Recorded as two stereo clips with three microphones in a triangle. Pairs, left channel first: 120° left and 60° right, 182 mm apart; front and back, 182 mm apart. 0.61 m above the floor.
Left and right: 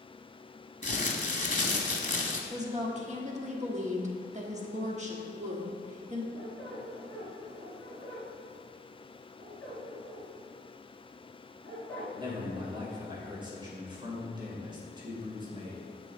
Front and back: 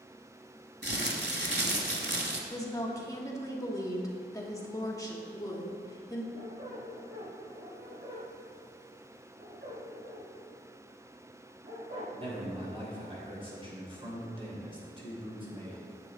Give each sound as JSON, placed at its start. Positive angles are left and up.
{"t": 0.8, "sound": "crumpling", "azimuth_deg": 165, "distance_m": 1.1}
{"t": 2.5, "sound": "a woman speaking", "azimuth_deg": -60, "distance_m": 1.3}
{"t": 6.3, "sound": "a squeak", "azimuth_deg": -165, "distance_m": 3.5}
{"t": 12.1, "sound": "a man speaking", "azimuth_deg": -120, "distance_m": 2.5}